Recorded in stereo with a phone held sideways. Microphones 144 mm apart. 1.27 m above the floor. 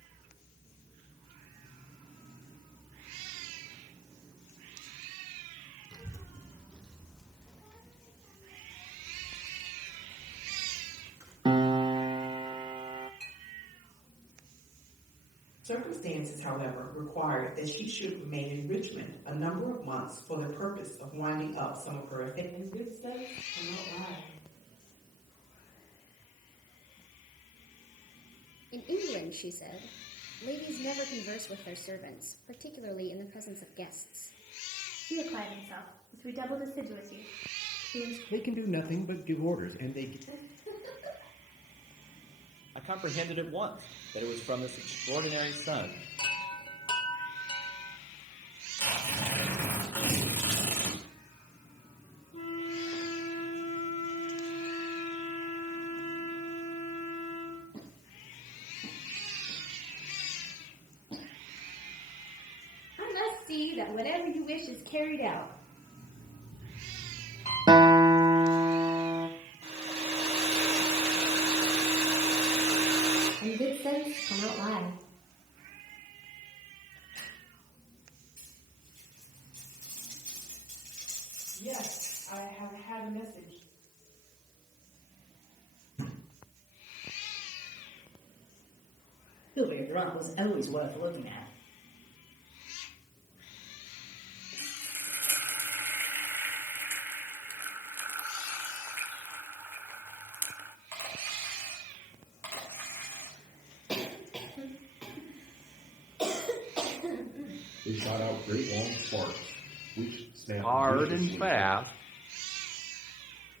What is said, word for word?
Circumstances, however, required that she should remain in Richmond a number of months for the purpose of winding up some of her affairs. Good stuff. In England, she said, ladies never converse with their servants, particularly in the presence of guests. He applied himself with redoubled assiduity. They can do nothing but give orders, and they... I comprehended at once that it was from this extraordinary son. I must see that whatever you wish is carried out. And good sense cannot lie. Yes, I have had a message. Hilary Grant was always worth looking at. They shot out great long sparks, which snapped hard and fast.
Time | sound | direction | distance
5.9 | a child speaking | 30° left (ahead or behind) | 0.7 m
11.4 | a piano | 35° right (ahead or behind) | 0.5 m
13.2 | a clink | 65° left (ahead or behind) | 3 m
15.6 | a woman speaking | 80° left | 5 m
22.5 | a woman speaking | 65° left (ahead or behind) | 6 m
28.7 | a woman speaking | 85° left | 0.8 m
35.1 | a woman speaking | 20° right (ahead or behind) | 2.5 m
38.3 | a man speaking | 75° left (ahead or behind) | 0.5 m
40.3 | a giggle | 75° left (ahead or behind) | 3 m
42.8 | a man speaking | 55° right (ahead or behind) | 0.8 m
46.2 | a chime | 35° left (ahead or behind) | 0.8 m
48.8 | tearing paper | 15° left (ahead or behind) | 5 m
52.3 | a flute | 55° left (ahead or behind) | 1.1 m
57.7 | a squeak | 40° left (ahead or behind) | 4.5 m
63.0 | a woman speaking | 75° left (ahead or behind) | 1.1 m
66.0 | an alarm clock | 60° left (ahead or behind) | 4.5 m
67.7 | a guitar | 30° right (ahead or behind) | 0.6 m
69.6 | a hair dryer | 45° right (ahead or behind) | 1.7 m
73.4 | a woman speaking | 30° right (ahead or behind) | 1.4 m
77.0 | a crack | 70° left (ahead or behind) | 6.5 m
78.4 | cutlery clinking | 70° left (ahead or behind) | 5.5 m
81.5 | a woman speaking | 85° left | 5 m
86.0 | a thud | 45° left (ahead or behind) | 4 m
89.6 | a man speaking | 60° left (ahead or behind) | 1.9 m
94.6 | frying | 15° right (ahead or behind) | 0.6 m
100.9 | a camera shutter | 15° left (ahead or behind) | 4 m
103.9 | a cough | 5° right (ahead or behind) | 2.5 m
107.8 | a man speaking | 70° right (ahead or behind) | 1.5 m
110.6 | a woman speaking | 10° left (ahead or behind) | 0.5 m